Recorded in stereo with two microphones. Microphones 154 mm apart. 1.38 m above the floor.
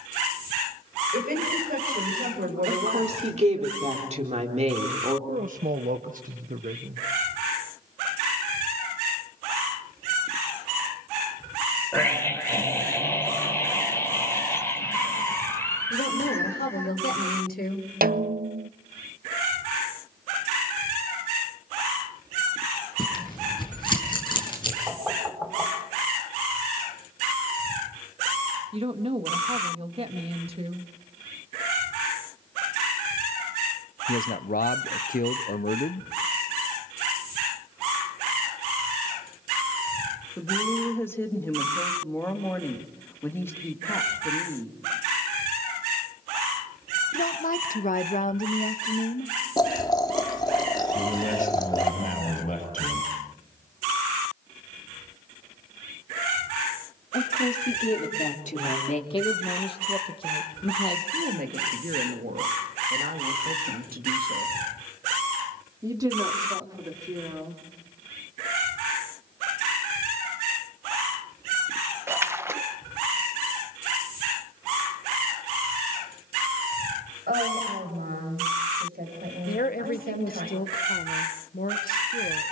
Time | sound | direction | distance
1.1 | a woman speaking | 75° right (ahead or behind) | 7 m
2.7 | a woman speaking | 45° right (ahead or behind) | 3.5 m
5.3 | a man speaking | 60° right (ahead or behind) | 1.2 m
11.9 | a scream | 15° left (ahead or behind) | 4.5 m
15.9 | a woman speaking | 80° left | 4 m
18.0 | a snare drum | 70° right (ahead or behind) | 0.6 m
23.0 | tearing paper | 30° left (ahead or behind) | 6.5 m
24.9 | knocking | 10° right (ahead or behind) | 4 m
28.7 | a woman speaking | 40° right (ahead or behind) | 2 m
34.1 | a man speaking | 65° left (ahead or behind) | 0.6 m
40.4 | a woman speaking | 15° left (ahead or behind) | 2.5 m
47.1 | a woman speaking | 60° left (ahead or behind) | 1.1 m
49.6 | boiling | 25° left (ahead or behind) | 1.5 m
50.9 | a man speaking | 55° left (ahead or behind) | 7 m
57.1 | a woman speaking | 50° left (ahead or behind) | 3 m
59.1 | a woman speaking | 35° left (ahead or behind) | 1.8 m
61.1 | a woman speaking | 70° right (ahead or behind) | 3 m
65.8 | a woman speaking | 25° right (ahead or behind) | 3 m
72.1 | a splash | 15° right (ahead or behind) | 0.9 m
77.3 | a woman speaking | 80° right | 7.5 m
79.5 | a woman speaking | 70° left (ahead or behind) | 1.2 m